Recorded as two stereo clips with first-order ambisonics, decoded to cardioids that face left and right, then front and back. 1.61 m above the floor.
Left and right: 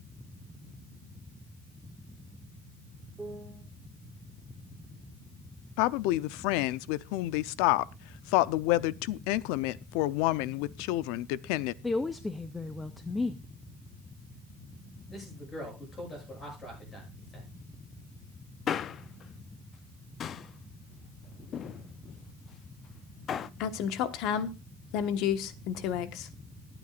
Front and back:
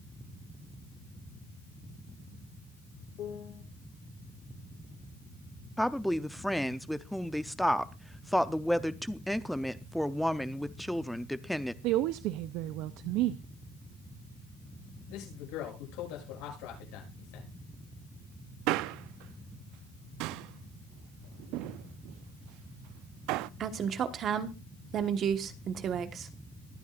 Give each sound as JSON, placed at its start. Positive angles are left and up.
{"t": 3.2, "sound": "a piano", "azimuth_deg": -10, "distance_m": 1.6}
{"t": 5.8, "sound": "a woman speaking", "azimuth_deg": 90, "distance_m": 0.6}
{"t": 11.8, "sound": "a woman speaking", "azimuth_deg": 170, "distance_m": 0.6}
{"t": 15.1, "sound": "a man speaking", "azimuth_deg": 15, "distance_m": 8.5}
{"t": 18.7, "sound": "a man speaking", "azimuth_deg": 150, "distance_m": 0.5}
{"t": 23.6, "sound": "a woman speaking", "azimuth_deg": 120, "distance_m": 1.3}